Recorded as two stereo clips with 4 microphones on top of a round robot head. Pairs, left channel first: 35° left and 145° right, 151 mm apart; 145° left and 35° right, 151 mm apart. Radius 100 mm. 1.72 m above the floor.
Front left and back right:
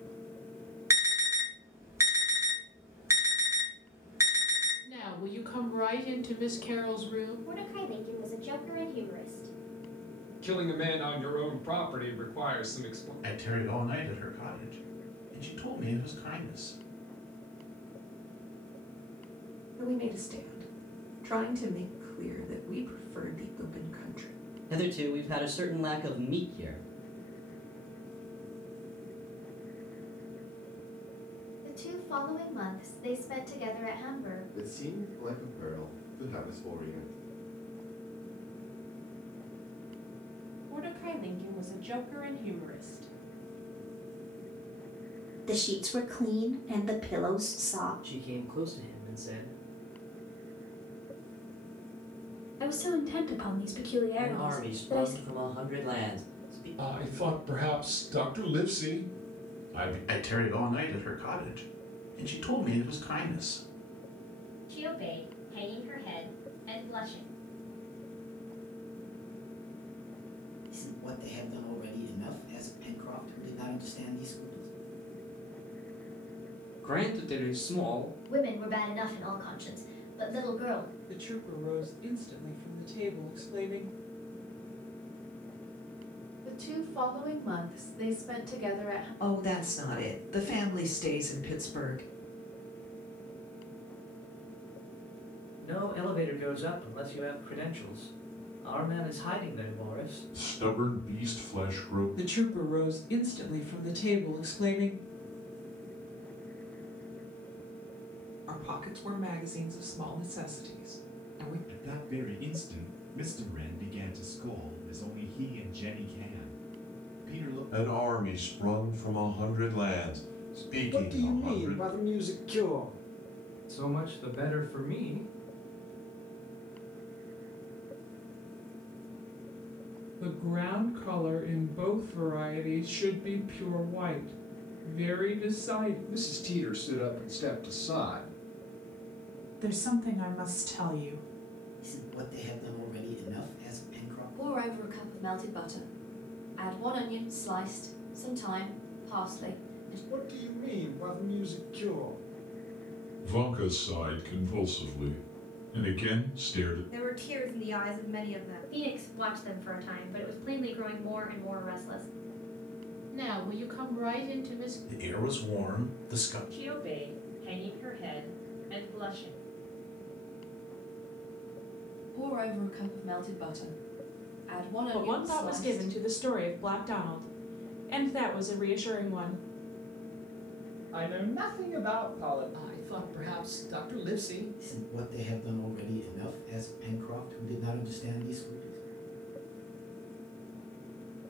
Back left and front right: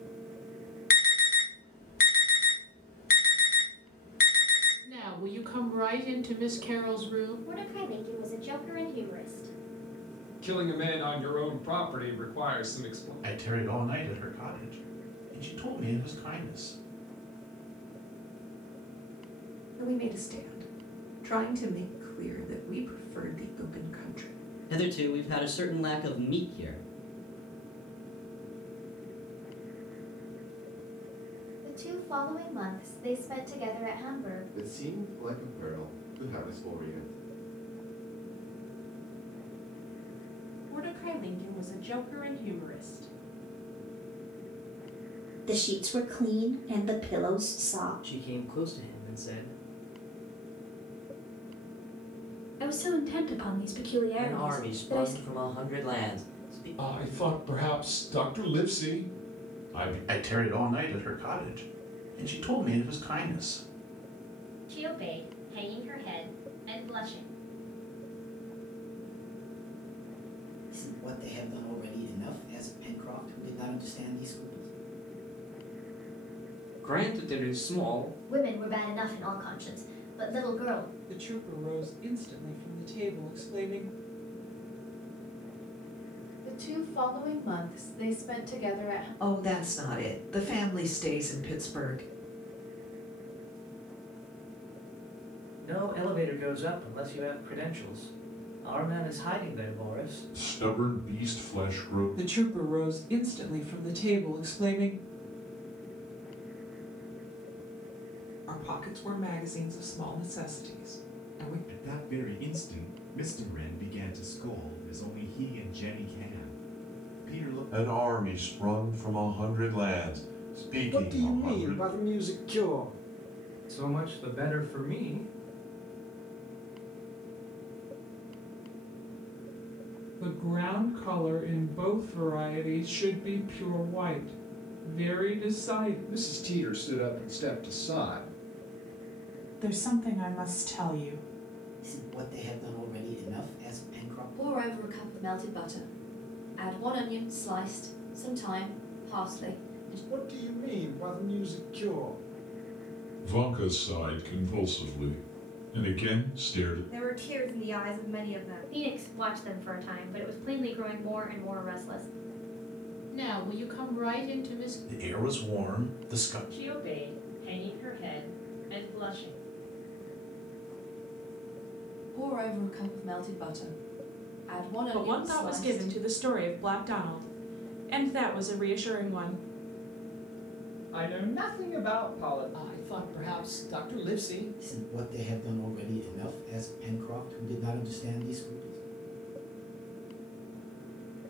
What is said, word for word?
Now, will you come right into Miss Carroll's room? Mordecai Lincoln was a joker and humorist. Killing a man on your own property requires some explanation. I tarried all night at her cottage, and she told me of his kindness. Then we made a stand, trying to make clear that we preferred the open country. Hitherto, we've had a certain lack of meat here. The two following months they spent together at Hamburg. It seemed like a pearl to Harris Orient. Mordecai Lincoln was a joker and humorist. The sheets were clean and the pillows soft. She came close to him and said, I was so intent upon these peculiarities. An army sprung from a hundred lands. Uh, I thought perhaps Doctor Livesey. I, I tarried all night at her cottage, and she told me of his kindness. She obeyed, hanging her head and blushing. Isn't what they have done already enough? Asked Pencroft, who did not understand these schools. Granted it is small. Women were bad enough in all conscience, but little girl. The trooper rose instantly from the table, exclaiming, The two following months they spent together at... Oh, that's not it. The family stays in Pittsburgh. No elevator goes up unless you have credentials. Our man is hiding there, Morris. Stubborn beast flesh group. The trooper rose instantly from the table, exclaiming, Our pockets were magazines of small necessities, and we... At that very instant, Mister Wren began to scold as only he and Jenny can. Peter looked... An army sprung from a hundred lands, speaking What do you mean by the music cure? So much the better for me. The ground color in both varieties should be pure white. Very decided. Missus Teeter stood up and stepped aside. There's something I must tell you. Isn't what they have done already enough? Asked Pencroft. Pour over a cup of melted butter. Add one onion sliced, some thyme, parsley. What do you mean by the music cure? Vanka sighed convulsively, and again stared at... There were tears in the eyes of many of them. Phoenix watched them for a time, but it was plainly growing more and more restless. Now, will you come right into Miss... The air was warm, the sky... She obeyed, hanging her head and blushing. Pour over a cup of melted butter. Add one onion But one thought was given to the story of Black Donald, and that was a reassuring one. I know nothing about politics. I thought perhaps Doctor Livesey. Isn't what they have done already enough? Asked Pencroft, who did not understand these schools.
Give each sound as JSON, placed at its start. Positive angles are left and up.
{"t": 0.9, "sound": "an alarm", "azimuth_deg": 145, "distance_m": 0.9}
{"t": 4.8, "sound": "a woman speaking", "azimuth_deg": 0, "distance_m": 0.6}
{"t": 7.5, "sound": "a woman speaking", "azimuth_deg": 115, "distance_m": 1.7}
{"t": 10.4, "sound": "a man speaking", "azimuth_deg": 105, "distance_m": 0.9}
{"t": 13.2, "sound": "a man speaking", "azimuth_deg": 20, "distance_m": 1.0}
{"t": 19.8, "sound": "a woman speaking", "azimuth_deg": 140, "distance_m": 1.3}
{"t": 24.7, "sound": "a man speaking", "azimuth_deg": 140, "distance_m": 0.7}
{"t": 31.6, "sound": "a woman speaking", "azimuth_deg": 35, "distance_m": 0.9}
{"t": 34.5, "sound": "a man speaking", "azimuth_deg": 85, "distance_m": 1.8}
{"t": 40.7, "sound": "a woman speaking", "azimuth_deg": 140, "distance_m": 1.6}
{"t": 45.5, "sound": "a woman speaking", "azimuth_deg": -60, "distance_m": 0.5}
{"t": 48.0, "sound": "a man speaking", "azimuth_deg": 165, "distance_m": 0.5}
{"t": 52.6, "sound": "a woman speaking", "azimuth_deg": 105, "distance_m": 1.1}
{"t": 54.2, "sound": "a man speaking", "azimuth_deg": -155, "distance_m": 0.7}
{"t": 56.8, "sound": "a man speaking", "azimuth_deg": -170, "distance_m": 0.7}
{"t": 60.1, "sound": "a man speaking", "azimuth_deg": 30, "distance_m": 0.9}
{"t": 64.7, "sound": "a woman speaking", "azimuth_deg": -30, "distance_m": 0.7}
{"t": 70.7, "sound": "a man speaking", "azimuth_deg": 80, "distance_m": 1.3}
{"t": 76.8, "sound": "a man speaking", "azimuth_deg": 85, "distance_m": 0.5}
{"t": 78.3, "sound": "a woman speaking", "azimuth_deg": 65, "distance_m": 1.5}
{"t": 81.1, "sound": "a woman speaking", "azimuth_deg": -85, "distance_m": 0.7}
{"t": 86.5, "sound": "a woman speaking", "azimuth_deg": 125, "distance_m": 1.3}
{"t": 89.2, "sound": "a woman speaking", "azimuth_deg": 60, "distance_m": 0.7}
{"t": 95.6, "sound": "a man speaking", "azimuth_deg": -15, "distance_m": 0.8}
{"t": 100.3, "sound": "a man speaking", "azimuth_deg": 95, "distance_m": 1.4}
{"t": 102.2, "sound": "a woman speaking", "azimuth_deg": 35, "distance_m": 0.8}
{"t": 108.5, "sound": "a woman speaking", "azimuth_deg": -170, "distance_m": 0.6}
{"t": 111.7, "sound": "a man speaking", "azimuth_deg": 155, "distance_m": 1.3}
{"t": 117.7, "sound": "a man speaking", "azimuth_deg": 40, "distance_m": 1.0}
{"t": 120.9, "sound": "a man speaking", "azimuth_deg": 80, "distance_m": 0.8}
{"t": 123.7, "sound": "a man speaking", "azimuth_deg": 50, "distance_m": 0.6}
{"t": 130.2, "sound": "a woman speaking", "azimuth_deg": -95, "distance_m": 0.8}
{"t": 136.1, "sound": "a man speaking", "azimuth_deg": 110, "distance_m": 1.3}
{"t": 139.6, "sound": "a woman speaking", "azimuth_deg": -135, "distance_m": 0.7}
{"t": 141.8, "sound": "a man speaking", "azimuth_deg": 30, "distance_m": 0.6}
{"t": 144.3, "sound": "a woman speaking", "azimuth_deg": 95, "distance_m": 1.5}
{"t": 150.1, "sound": "a man speaking", "azimuth_deg": 5, "distance_m": 1.3}
{"t": 153.2, "sound": "a man speaking", "azimuth_deg": 95, "distance_m": 1.8}
{"t": 156.9, "sound": "a woman speaking", "azimuth_deg": 70, "distance_m": 0.7}
{"t": 158.7, "sound": "a woman speaking", "azimuth_deg": 10, "distance_m": 1.1}
{"t": 163.1, "sound": "a woman speaking", "azimuth_deg": 145, "distance_m": 0.9}
{"t": 164.9, "sound": "a man speaking", "azimuth_deg": 20, "distance_m": 1.0}
{"t": 166.5, "sound": "a woman speaking", "azimuth_deg": 140, "distance_m": 0.5}
{"t": 172.1, "sound": "a woman speaking", "azimuth_deg": 80, "distance_m": 1.6}
{"t": 174.9, "sound": "a woman speaking", "azimuth_deg": -30, "distance_m": 0.5}
{"t": 180.9, "sound": "a woman speaking", "azimuth_deg": 145, "distance_m": 1.0}
{"t": 182.5, "sound": "a man speaking", "azimuth_deg": -160, "distance_m": 0.6}
{"t": 184.6, "sound": "a man speaking", "azimuth_deg": 10, "distance_m": 1.2}